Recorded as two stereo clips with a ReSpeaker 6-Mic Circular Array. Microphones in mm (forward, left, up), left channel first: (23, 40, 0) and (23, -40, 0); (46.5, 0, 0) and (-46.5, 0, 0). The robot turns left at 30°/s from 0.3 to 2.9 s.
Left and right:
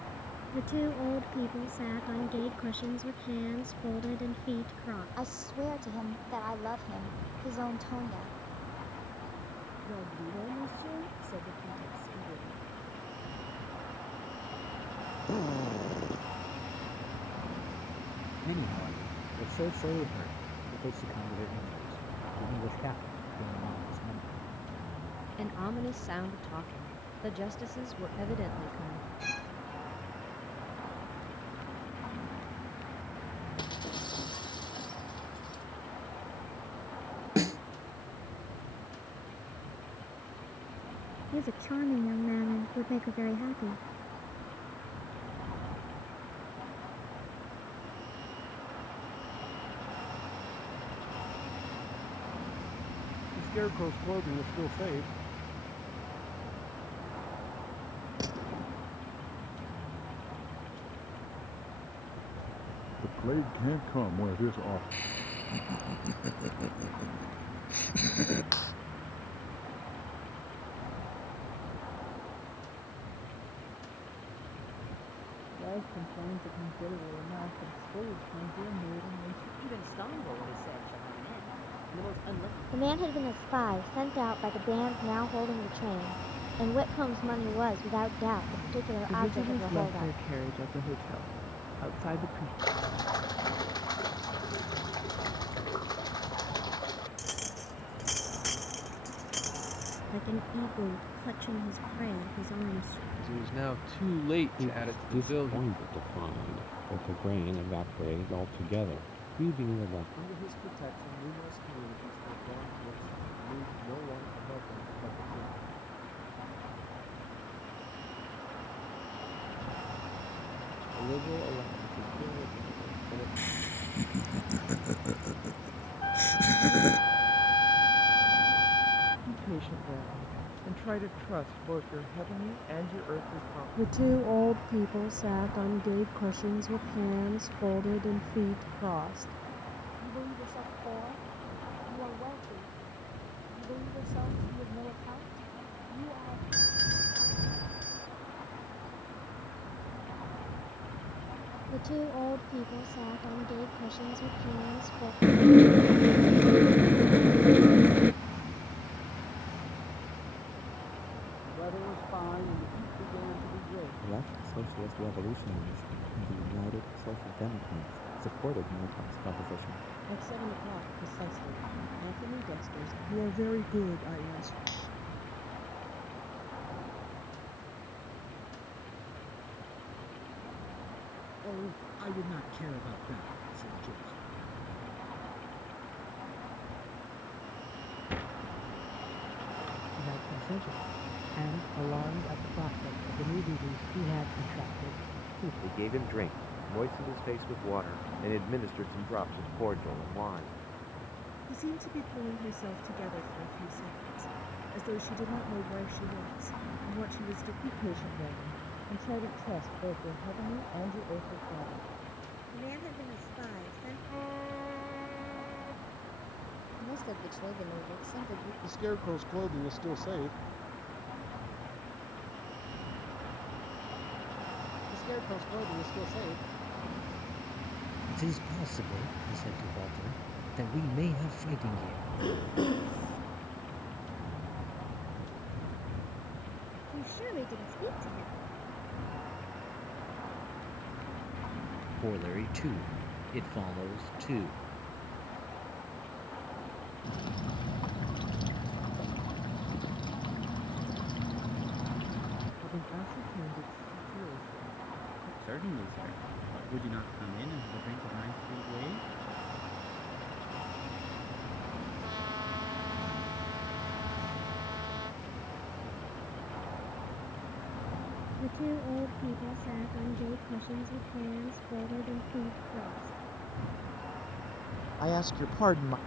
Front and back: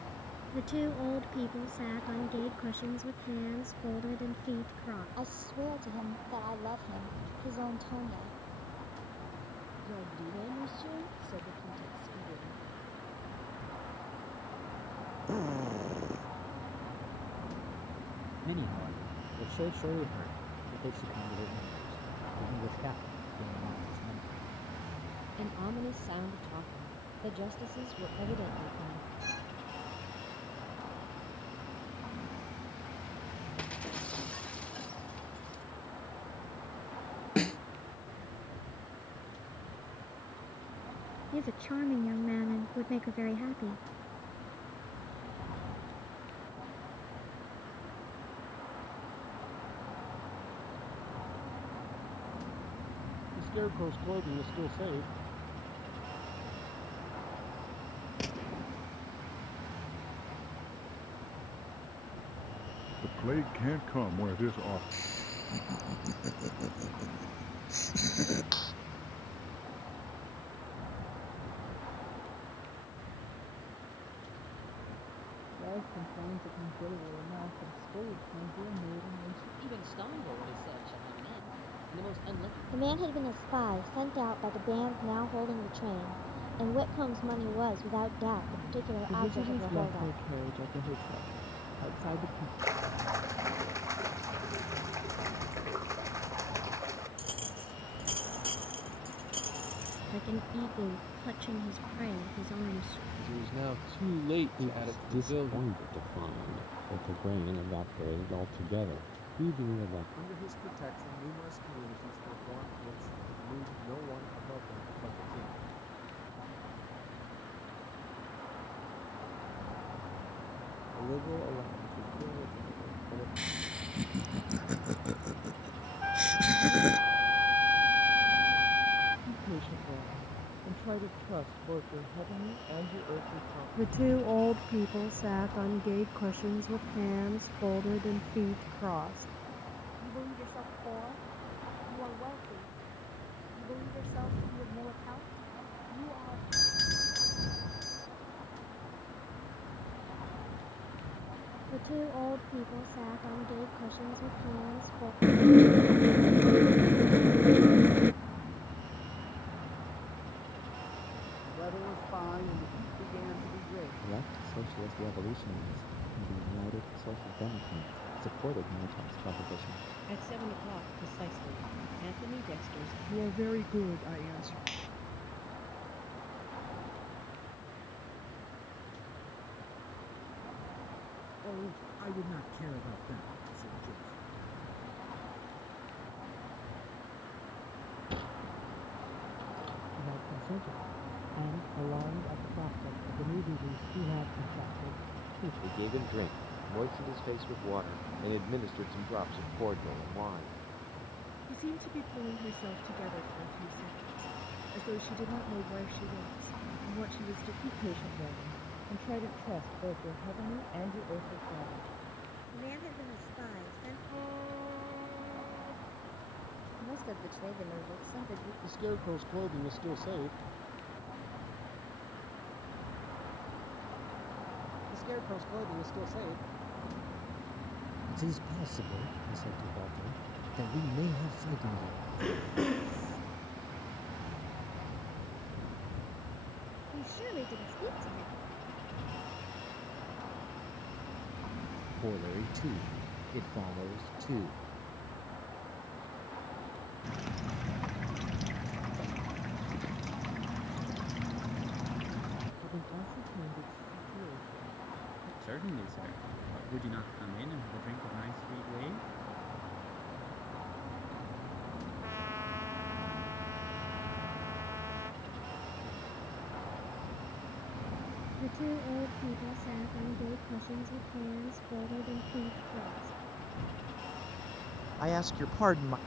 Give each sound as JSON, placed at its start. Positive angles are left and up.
{"t": 0.5, "sound": "a woman speaking", "azimuth_deg": 100}
{"t": 5.2, "sound": "a woman speaking", "azimuth_deg": -170}
{"t": 9.8, "sound": "a woman speaking", "azimuth_deg": -145}
{"t": 15.3, "sound": "a drill", "azimuth_deg": 115}
{"t": 18.4, "sound": "a man speaking", "azimuth_deg": 135}
{"t": 25.4, "sound": "a woman speaking", "azimuth_deg": 180}
{"t": 29.2, "sound": "a violin", "azimuth_deg": 175}
{"t": 33.6, "sound": "breaking glass", "azimuth_deg": 75}
{"t": 37.4, "sound": "a snare drum", "azimuth_deg": -75}
{"t": 41.3, "sound": "a woman speaking", "azimuth_deg": 70}
{"t": 53.4, "sound": "a man speaking", "azimuth_deg": 155}
{"t": 58.2, "sound": "a gunshot", "azimuth_deg": -90}
{"t": 63.0, "sound": "a man speaking", "azimuth_deg": 80}
{"t": 64.9, "sound": "laughter", "azimuth_deg": 35}
{"t": 68.5, "sound": "a clap", "azimuth_deg": 40}
{"t": 75.5, "sound": "a woman speaking", "azimuth_deg": 145}
{"t": 79.6, "sound": "a man speaking", "azimuth_deg": 155}
{"t": 82.7, "sound": "a woman speaking", "azimuth_deg": -160}
{"t": 89.1, "sound": "a woman speaking", "azimuth_deg": -165}
{"t": 92.6, "sound": "a splash", "azimuth_deg": 125}
{"t": 97.2, "sound": "a clink", "azimuth_deg": 180}
{"t": 100.1, "sound": "a woman speaking", "azimuth_deg": 115}
{"t": 103.2, "sound": "a man speaking", "azimuth_deg": 175}
{"t": 104.6, "sound": "a man speaking", "azimuth_deg": 160}
{"t": 110.2, "sound": "a man speaking", "azimuth_deg": 90}
{"t": 121.0, "sound": "a man speaking", "azimuth_deg": 55}
{"t": 123.4, "sound": "laughter", "azimuth_deg": 110}
{"t": 126.0, "sound": "a trumpet", "azimuth_deg": 110}
{"t": 129.3, "sound": "a woman speaking", "azimuth_deg": -175}
{"t": 133.8, "sound": "a woman speaking", "azimuth_deg": -110}
{"t": 140.0, "sound": "a woman speaking", "azimuth_deg": -110}
{"t": 146.5, "sound": "a doorbell", "azimuth_deg": -100}
{"t": 151.7, "sound": "a woman speaking", "azimuth_deg": 110}
{"t": 155.2, "sound": "dishes clattering", "azimuth_deg": -135}
{"t": 161.4, "sound": "a man speaking", "azimuth_deg": 65}
{"t": 164.0, "sound": "a man speaking", "azimuth_deg": 35}
{"t": 170.1, "sound": "a woman speaking", "azimuth_deg": -80}
{"t": 173.1, "sound": "a woman speaking", "azimuth_deg": 105}
{"t": 174.7, "sound": "a clap", "azimuth_deg": 95}
{"t": 181.4, "sound": "a man speaking", "azimuth_deg": 25}
{"t": 188.1, "sound": "a sliding door", "azimuth_deg": -155}
{"t": 189.9, "sound": "a man speaking", "azimuth_deg": -175}
{"t": 195.6, "sound": "a man speaking", "azimuth_deg": 145}
{"t": 201.5, "sound": "a woman speaking", "azimuth_deg": 60}
{"t": 207.6, "sound": "a woman speaking", "azimuth_deg": 75}
{"t": 212.5, "sound": "a woman speaking", "azimuth_deg": 50}
{"t": 214.1, "sound": "a violin", "azimuth_deg": -175}
{"t": 216.8, "sound": "a woman speaking", "azimuth_deg": 105}
{"t": 218.6, "sound": "a man speaking", "azimuth_deg": -170}
{"t": 224.9, "sound": "a man speaking", "azimuth_deg": 130}
{"t": 228.1, "sound": "a man speaking", "azimuth_deg": 175}
{"t": 232.2, "sound": "throat clearing", "azimuth_deg": 80}
{"t": 236.9, "sound": "a woman speaking", "azimuth_deg": 45}
{"t": 242.0, "sound": "a man speaking", "azimuth_deg": -170}
{"t": 247.0, "sound": "dripping", "azimuth_deg": 90}
{"t": 252.6, "sound": "a woman speaking", "azimuth_deg": 170}
{"t": 255.4, "sound": "a man speaking", "azimuth_deg": -110}
{"t": 262.0, "sound": "a trumpet", "azimuth_deg": -120}
{"t": 268.4, "sound": "a woman speaking", "azimuth_deg": -135}
{"t": 275.0, "sound": "a man speaking", "azimuth_deg": 95}